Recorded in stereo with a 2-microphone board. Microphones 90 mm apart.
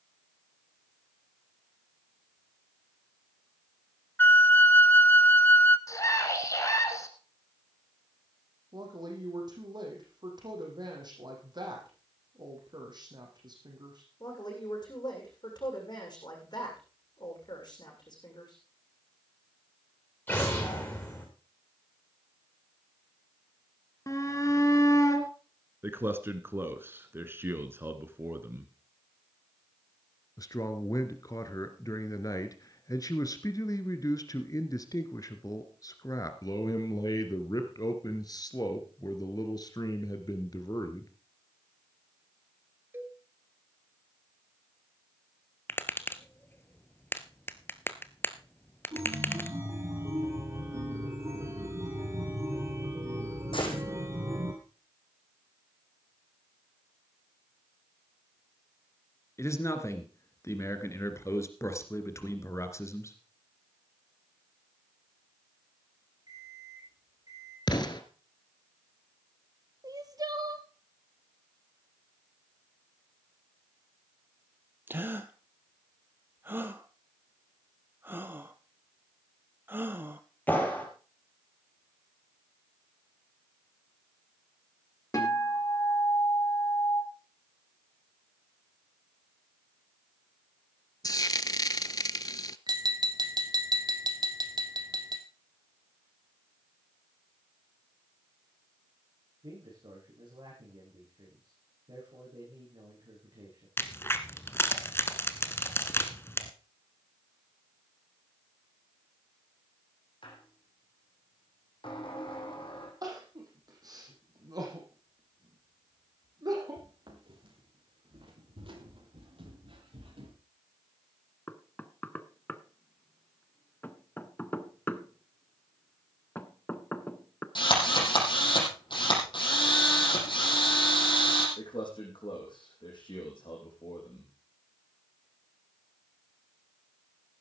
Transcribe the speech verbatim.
Luckily, you were too late, for Toda vanished like that. Old Kirsch snapped his fingers. Luckily, you were too late, for Toda vanished like that. Old Kirsch snapped his fingers. They clustered close, their shields held before them. A strong wind caught her during the night, and she was speedily reduced to indistinguishable scrap. Below him lay the ripped open slope where the little stream had been diverted. It is nothing, the American interposed brusquely between paroxysms. Please don't. Beam distortion is lacking in these streams, therefore they need no interpretation. No. No. They clustered close, their shields held before them.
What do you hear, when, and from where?
4.2 s a flute: 25° left (ahead or behind), 0.7 m
5.9 s a scream: 35° left (ahead or behind), 1.4 m
8.7 s a woman speaking: 50° right (ahead or behind), 5 m
14.2 s a woman speaking: 50° left (ahead or behind), 7.5 m
20.3 s an explosion: 20° left (ahead or behind), 6 m
24.1 s a shout: 35° left (ahead or behind), 1.6 m
25.8 s a man speaking: 25° right (ahead or behind), 1.5 m
30.4 s a man speaking: 40° left (ahead or behind), 1.6 m
36.4 s a man speaking: 45° left (ahead or behind), 2 m
42.9 s a cowbell: 25° right (ahead or behind), 2 m
45.7 s tapping: 25° left (ahead or behind), 0.9 m
48.9 s a chime: 30° right (ahead or behind), 2.5 m
53.5 s a gunshot: 65° left (ahead or behind), 3 m
59.4 s a man speaking: 30° left (ahead or behind), 2.0 m
66.3 s an alarm clock: 45° right (ahead or behind), 3 m
67.7 s an explosion: 55° left (ahead or behind), 1.6 m
69.8 s crying: 45° right (ahead or behind), 1.0 m
74.9 s a gasp: 25° right (ahead or behind), 1.0 m
80.5 s a clap: 20° left (ahead or behind), 3 m
85.1 s a guitar: 35° left (ahead or behind), 5 m
91.0 s frying: 45° left (ahead or behind), 0.6 m
92.7 s tapping: 50° right (ahead or behind), 1.4 m
99.4 s a man speaking: 55° right (ahead or behind), 8.5 m
103.8 s a crack: 25° left (ahead or behind), 1.2 m
110.2 s a squeak: 70° left (ahead or behind), 2.5 m
113.0 s crying: 45° right (ahead or behind), 4 m
116.8 s footsteps: 60° right (ahead or behind), 4.5 m; by 120.3 s 75° right (ahead or behind), 8 m
121.5 s knocking: 20° left (ahead or behind), 0.9 m
127.5 s a drill: 60° left (ahead or behind), 5.5 m
131.6 s a man speaking: 60° left (ahead or behind), 6 m